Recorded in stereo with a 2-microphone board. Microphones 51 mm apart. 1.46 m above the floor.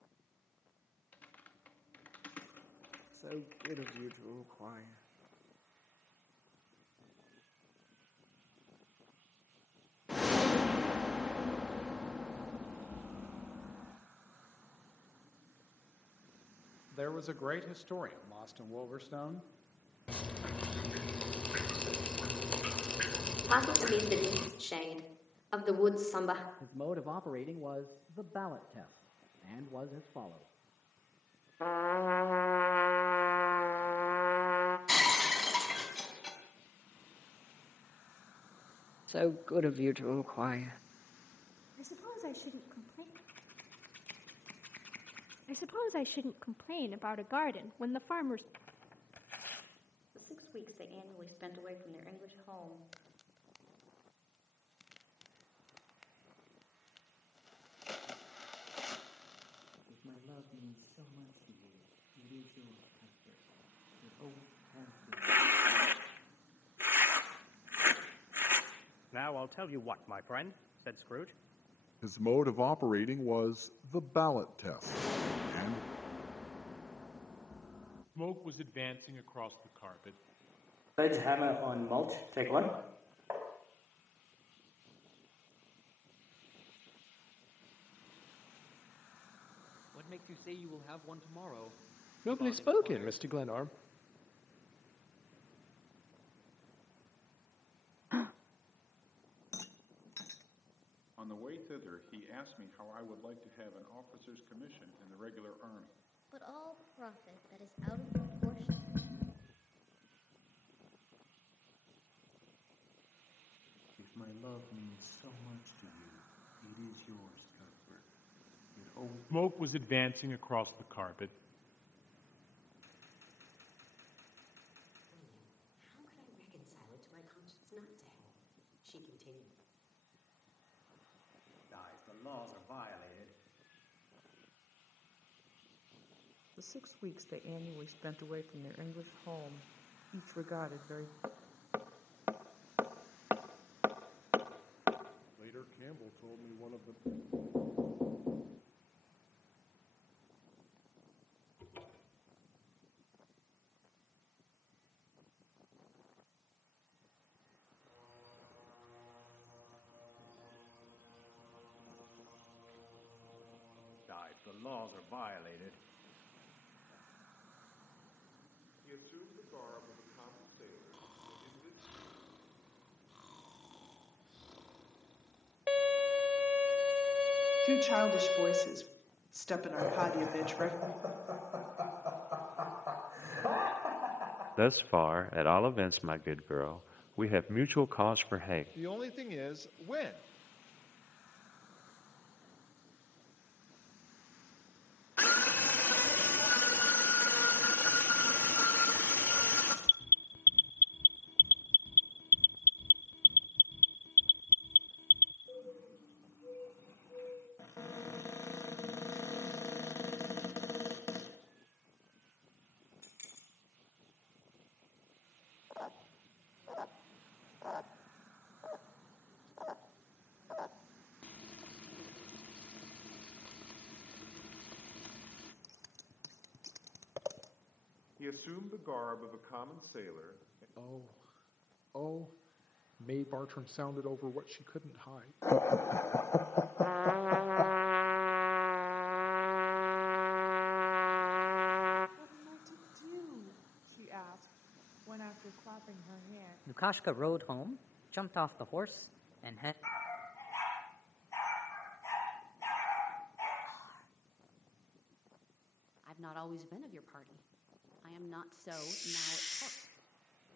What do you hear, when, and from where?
1.1 s typing on a keyboard: 30° left (ahead or behind), 2 m
3.1 s a man speaking: 70° right (ahead or behind), 0.9 m
10.1 s a whoosh: 20° right (ahead or behind), 1.4 m
16.9 s a man speaking: 10° left (ahead or behind), 1.8 m
20.1 s dripping: 20° left (ahead or behind), 1.7 m
23.5 s a woman speaking: 15° right (ahead or behind), 4.5 m
26.6 s a man speaking: 30° right (ahead or behind), 1.1 m
31.6 s a trumpet: 40° left (ahead or behind), 1.3 m
34.9 s breaking glass: 10° right (ahead or behind), 3.5 m
39.1 s a man speaking: 20° right (ahead or behind), 0.6 m
41.8 s a woman speaking: 70° left (ahead or behind), 2.5 m
43.1 s scissors: 30° left (ahead or behind), 2 m
45.5 s a woman speaking: 30° left (ahead or behind), 0.6 m
48.5 s tearing paper: 30° left (ahead or behind), 1.8 m
50.1 s a woman speaking: 25° right (ahead or behind), 3.5 m
52.9 s a crack: 5° left (ahead or behind), 1.4 m
59.9 s a man speaking: 60° right (ahead or behind), 2.5 m
65.1 s tearing paper: 55° right (ahead or behind), 1.3 m
69.1 s a man speaking: 55° left (ahead or behind), 0.6 m
72.0 s a man speaking: 60° left (ahead or behind), 0.6 m
74.8 s a whoosh: 15° right (ahead or behind), 0.7 m
78.2 s a man speaking: 30° left (ahead or behind), 1.3 m
81.0 s hammering: 80° right, 3 m
83.3 s tapping: 55° right (ahead or behind), 5.5 m
89.9 s a man speaking: 25° left (ahead or behind), 1.5 m
92.2 s a man speaking: 20° left (ahead or behind), 0.8 m
98.1 s a gasp: 35° right (ahead or behind), 0.5 m
99.5 s a rattle: 60° left (ahead or behind), 0.8 m
101.2 s a man speaking: 25° right (ahead or behind), 2.5 m
106.3 s a woman speaking: 5° left (ahead or behind), 1.8 m
107.8 s tapping: 55° right (ahead or behind), 1.2 m
114.0 s a man speaking: 55° left (ahead or behind), 2.5 m
119.3 s a man speaking: 40° left (ahead or behind), 0.8 m
122.8 s a gunshot: 70° right (ahead or behind), 5 m
125.1 s a woman speaking: 5° right (ahead or behind), 5.5 m
131.7 s a man speaking: 60° left (ahead or behind), 4 m
136.6 s a woman speaking: 80° right, 1.0 m
141.2 s hammering: 45° right (ahead or behind), 1.1 m
145.4 s a man speaking: 60° left (ahead or behind), 1.7 m
147.1 s knocking: 20° right (ahead or behind), 1.2 m
151.6 s a cupboard door: 35° left (ahead or behind), 2.5 m
157.9 s a bird: 45° right (ahead or behind), 7.5 m
164.1 s a man speaking: 35° left (ahead or behind), 1.8 m
168.8 s a man speaking: 30° left (ahead or behind), 5 m
170.9 s snoring: 15° right (ahead or behind), 3.5 m
175.7 s a violin: 25° right (ahead or behind), 1.4 m
177.7 s a woman speaking: 5° left (ahead or behind), 3.5 m
179.8 s laughter: 65° right (ahead or behind), 6 m
184.6 s a man speaking: 30° right (ahead or behind), 0.5 m
188.8 s a woman speaking: 10° left (ahead or behind), 0.8 m
195.2 s a scream: 40° left (ahead or behind), 3 m
199.9 s an alarm: 40° left (ahead or behind), 0.7 m
205.5 s a bird: 50° left (ahead or behind), 2 m
207.6 s a cupboard door: 80° left, 3 m
213.0 s keys jangling: 55° right (ahead or behind), 3 m
215.7 s a squeak: 15° right (ahead or behind), 0.7 m
221.2 s frying: 20° left (ahead or behind), 1.5 m
225.6 s scissors: 75° right (ahead or behind), 0.7 m
228.2 s a man speaking: 45° right (ahead or behind), 2 m
230.8 s a man speaking: 15° right (ahead or behind), 1.1 m
235.4 s laughter: 65° left (ahead or behind), 0.8 m
236.8 s a trumpet: 25° right (ahead or behind), 0.8 m
242.2 s a woman speaking: 80° right, 1.6 m
246.7 s a man speaking: 55° left (ahead or behind), 0.6 m
249.8 s a dog barking: 70° left (ahead or behind), 7 m
253.6 s whispering: 65° left (ahead or behind), 0.7 m
256.0 s a woman speaking: 15° right (ahead or behind), 1.5 m
258.7 s a hiss: centre (ahead or behind), 6.5 m